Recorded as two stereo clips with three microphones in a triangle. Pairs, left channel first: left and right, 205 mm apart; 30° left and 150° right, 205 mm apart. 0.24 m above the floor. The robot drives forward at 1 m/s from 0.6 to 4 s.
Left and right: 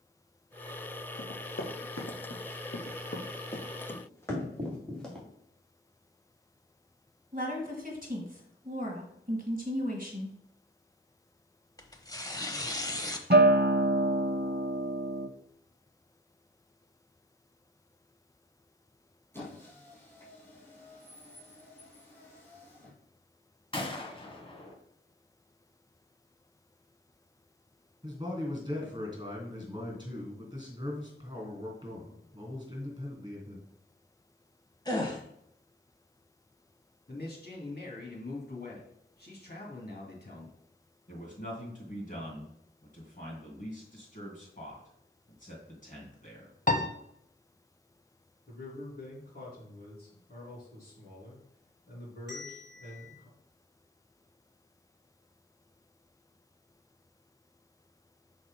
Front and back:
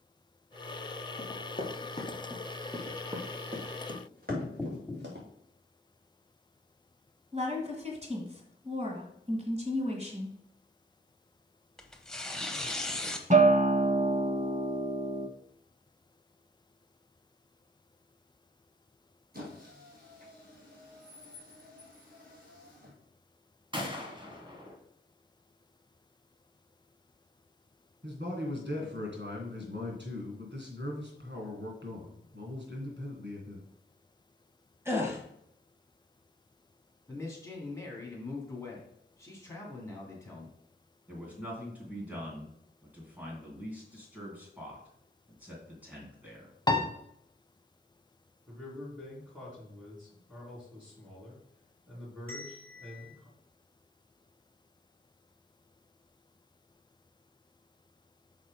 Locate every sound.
1.2 s running footsteps: 65° left, 2.5 m; by 5.3 s straight behind, 3 m
4.3 s knocking: 60° right, 1.2 m
7.3 s a woman speaking: 105° right, 1.6 m
11.8 s tearing paper: 110° left, 0.7 m
13.3 s a guitar: 105° right, 0.6 m
19.3 s a squeak: 170° left, 2.5 m
23.7 s a gunshot: 150° left, 1.1 m
28.0 s a man speaking: 155° right, 3 m
34.9 s a gasp: 145° left, 1.5 m
37.1 s a man speaking: 100° left, 2 m
41.1 s a man speaking: 130° left, 3 m
46.7 s a piano: 85° left, 0.7 m
48.5 s a man speaking: 125° left, 3.5 m
52.3 s a bell: 115° left, 3 m